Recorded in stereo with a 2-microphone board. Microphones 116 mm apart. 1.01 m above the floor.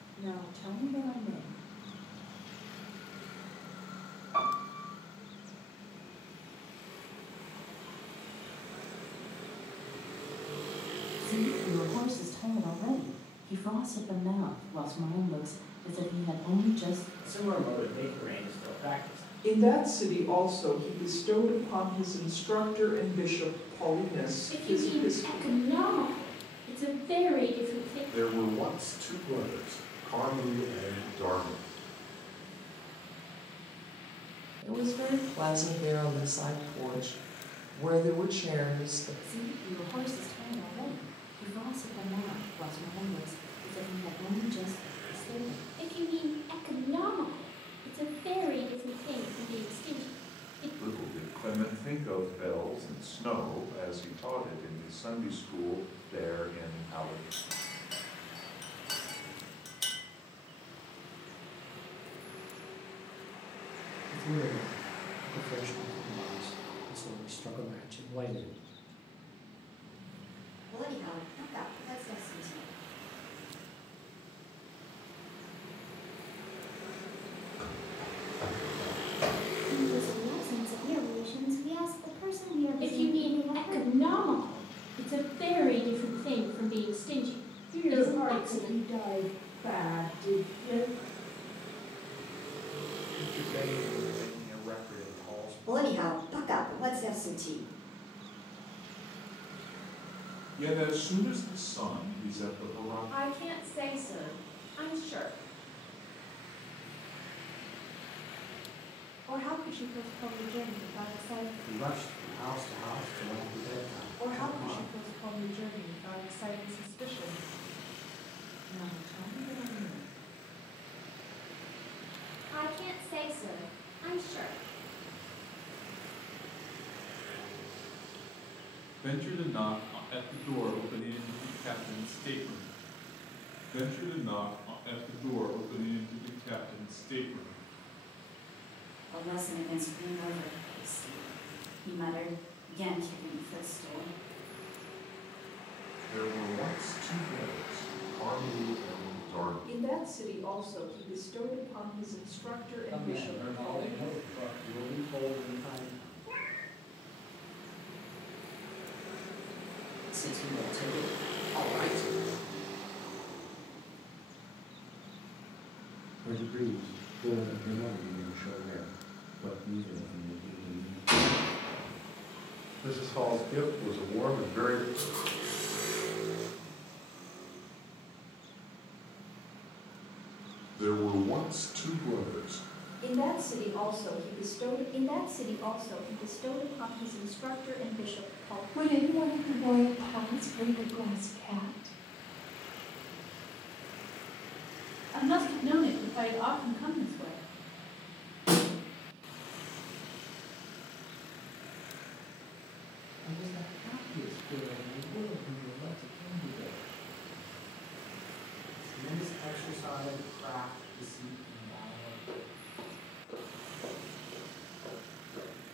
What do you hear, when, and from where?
0.2 s a woman speaking: 80° right, 1.6 m
4.3 s a piano: 30° right (ahead or behind), 1.0 m
11.2 s a woman speaking: 75° right (ahead or behind), 1.5 m
17.2 s a man speaking: 55° right (ahead or behind), 1.9 m
19.4 s a woman speaking: 30° left (ahead or behind), 1.1 m
24.5 s a woman speaking: 50° right (ahead or behind), 1.0 m
28.1 s a man speaking: 55° right (ahead or behind), 1.3 m
34.6 s a woman speaking: 40° right (ahead or behind), 0.5 m
39.2 s a woman speaking: centre (ahead or behind), 0.8 m
45.8 s a woman speaking: 60° right (ahead or behind), 0.7 m
50.8 s a man speaking: centre (ahead or behind), 0.7 m
57.3 s a clink: centre (ahead or behind), 0.5 m
64.1 s a man speaking: centre (ahead or behind), 0.6 m
70.7 s a woman speaking: 75° right (ahead or behind), 1.5 m
77.6 s running footsteps: 30° left (ahead or behind), 1.5 m; by 79.4 s 30° right (ahead or behind), 1.3 m
79.7 s a woman speaking: 70° right (ahead or behind), 0.8 m
82.8 s a woman speaking: 35° left (ahead or behind), 0.6 m
87.7 s a woman speaking: 65° left (ahead or behind), 0.8 m
93.2 s a man speaking: 20° right (ahead or behind), 0.7 m
95.7 s a woman speaking: 70° right (ahead or behind), 1.9 m
100.6 s a man speaking: 70° right (ahead or behind), 1.2 m
103.1 s a woman speaking: 20° left (ahead or behind), 0.9 m
109.3 s a woman speaking: 40° right (ahead or behind), 1.1 m
111.7 s a man speaking: centre (ahead or behind), 0.5 m
114.2 s a woman speaking: 20° left (ahead or behind), 0.8 m
118.7 s a woman speaking: 30° left (ahead or behind), 0.9 m
122.5 s a woman speaking: 40° right (ahead or behind), 1.4 m
129.0 s a man speaking: 15° left (ahead or behind), 0.6 m
133.7 s a man speaking: 40° left (ahead or behind), 1.3 m
139.1 s a woman speaking: 70° right (ahead or behind), 1.3 m
146.1 s a man speaking: 60° left (ahead or behind), 1.0 m
149.7 s a woman speaking: centre (ahead or behind), 0.8 m
152.9 s a man speaking: 70° right (ahead or behind), 1.9 m
154.6 s a man speaking: 5° left (ahead or behind), 0.5 m
156.2 s a cat meowing: 70° right (ahead or behind), 1.8 m
160.0 s a man speaking: 20° right (ahead or behind), 0.7 m
166.2 s a man speaking: 80° right, 2.0 m
171.1 s an explosion: 75° right (ahead or behind), 1.7 m
172.8 s a man speaking: 5° right (ahead or behind), 0.6 m
174.9 s a camera shutter: 50° left (ahead or behind), 0.6 m
180.8 s a man speaking: 55° right (ahead or behind), 0.6 m
183.0 s a woman speaking: 40° left (ahead or behind), 1.1 m
184.9 s a woman speaking: 10° left (ahead or behind), 0.5 m
188.8 s a woman speaking: 55° left (ahead or behind), 0.9 m
195.1 s a woman speaking: 70° right (ahead or behind), 1.3 m
198.5 s a snare drum: 85° right, 1.7 m
203.2 s a man speaking: 45° left (ahead or behind), 0.7 m
208.7 s a man speaking: 60° right (ahead or behind), 1.7 m
212.3 s footsteps: 15° right (ahead or behind), 1.2 m; by 215.5 s 40° right (ahead or behind), 1.7 m